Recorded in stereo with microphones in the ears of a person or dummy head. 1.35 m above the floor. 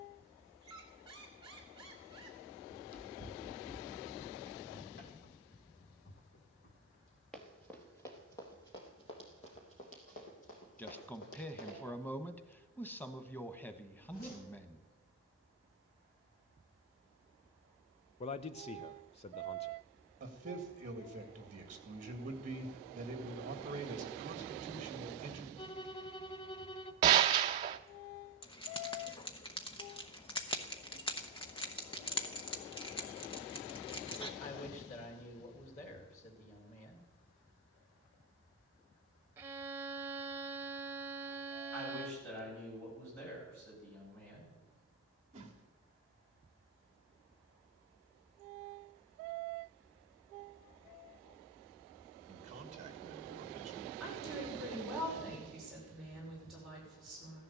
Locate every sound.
0.6 s a squeak: 25° right (ahead or behind), 2.5 m
2.7 s running footsteps: 50° left (ahead or behind), 2.5 m; by 7.2 s 45° left (ahead or behind), 3.5 m
7.3 s running footsteps: centre (ahead or behind), 2 m; by 11.8 s 50° left (ahead or behind), 4.5 m
10.8 s a man speaking: 10° left (ahead or behind), 1.1 m
14.0 s a zipper: 45° left (ahead or behind), 6 m
18.2 s a man speaking: 30° left (ahead or behind), 0.7 m
20.2 s a man speaking: 40° right (ahead or behind), 2 m
25.6 s a violin: 35° left (ahead or behind), 1.0 m
27.0 s a gunshot: 25° right (ahead or behind), 0.5 m
28.4 s keys jangling: 25° left (ahead or behind), 0.9 m
34.4 s a man speaking: 40° left (ahead or behind), 2 m
39.4 s a violin: 15° right (ahead or behind), 0.8 m
41.7 s a man speaking: 10° left (ahead or behind), 8.5 m
45.3 s a whoosh: 35° right (ahead or behind), 1.9 m
52.3 s a man speaking: 35° right (ahead or behind), 2 m
54.0 s a woman speaking: centre (ahead or behind), 5.5 m